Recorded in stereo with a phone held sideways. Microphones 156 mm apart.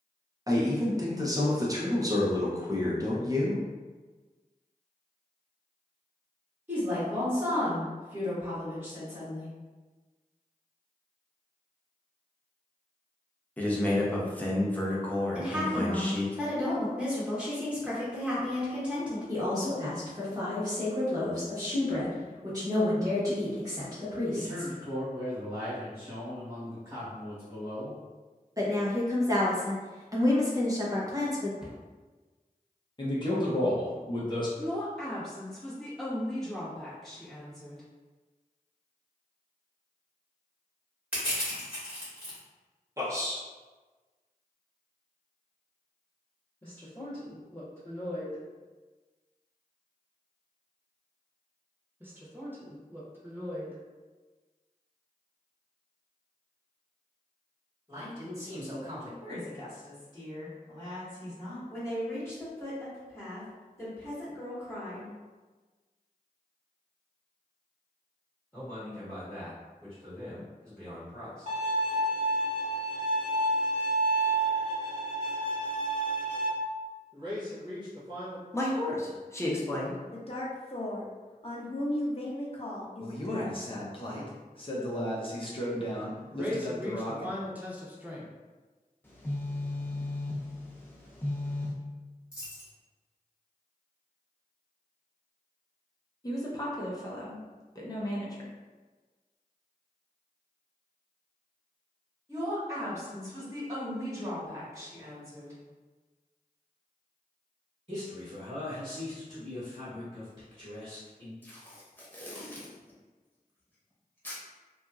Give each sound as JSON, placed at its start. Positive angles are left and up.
{"t": 0.5, "sound": "a man speaking", "side_deg": -25, "distance_m": 0.6}
{"t": 6.7, "sound": "a woman speaking", "side_deg": -15, "distance_m": 1.5}
{"t": 13.6, "sound": "a man speaking", "side_deg": 10, "distance_m": 0.6}
{"t": 15.3, "sound": "a woman speaking", "side_deg": -5, "distance_m": 0.6}
{"t": 19.3, "sound": "a woman speaking", "side_deg": -25, "distance_m": 0.9}
{"t": 24.4, "sound": "a man speaking", "side_deg": -20, "distance_m": 2.0}
{"t": 28.6, "sound": "a woman speaking", "side_deg": -25, "distance_m": 0.7}
{"t": 31.6, "sound": "a cupboard door", "side_deg": 0, "distance_m": 0.7}
{"t": 33.0, "sound": "a man speaking", "side_deg": 30, "distance_m": 0.6}
{"t": 34.6, "sound": "a woman speaking", "side_deg": 5, "distance_m": 1.2}
{"t": 41.1, "sound": "crushing", "side_deg": -10, "distance_m": 1.6}
{"t": 43.0, "sound": "a man speaking", "side_deg": -20, "distance_m": 0.7}
{"t": 46.6, "sound": "a woman speaking", "side_deg": 25, "distance_m": 1.0}
{"t": 52.0, "sound": "a woman speaking", "side_deg": -15, "distance_m": 0.7}
{"t": 57.9, "sound": "a man speaking", "side_deg": -20, "distance_m": 1.5}
{"t": 59.2, "sound": "a woman speaking", "side_deg": 25, "distance_m": 1.7}
{"t": 61.7, "sound": "a woman speaking", "side_deg": 15, "distance_m": 1.7}
{"t": 68.5, "sound": "a man speaking", "side_deg": 10, "distance_m": 1.5}
{"t": 71.5, "sound": "a violin", "side_deg": -45, "distance_m": 1.1}
{"t": 77.1, "sound": "a man speaking", "side_deg": -30, "distance_m": 1.3}
{"t": 78.5, "sound": "a man speaking", "side_deg": 15, "distance_m": 0.5}
{"t": 80.1, "sound": "a woman speaking", "side_deg": 40, "distance_m": 0.6}
{"t": 83.0, "sound": "a man speaking", "side_deg": 35, "distance_m": 0.7}
{"t": 86.3, "sound": "a man speaking", "side_deg": -10, "distance_m": 0.6}
{"t": 89.0, "sound": "a phone buzzing", "side_deg": 15, "distance_m": 0.5}
{"t": 92.3, "sound": "a dropped coin", "side_deg": -5, "distance_m": 1.3}
{"t": 96.2, "sound": "a woman speaking", "side_deg": 25, "distance_m": 0.6}
{"t": 102.3, "sound": "a woman speaking", "side_deg": -20, "distance_m": 1.6}
{"t": 107.9, "sound": "a man speaking", "side_deg": -45, "distance_m": 1.0}
{"t": 111.4, "sound": "tape being pulled", "side_deg": 15, "distance_m": 0.7}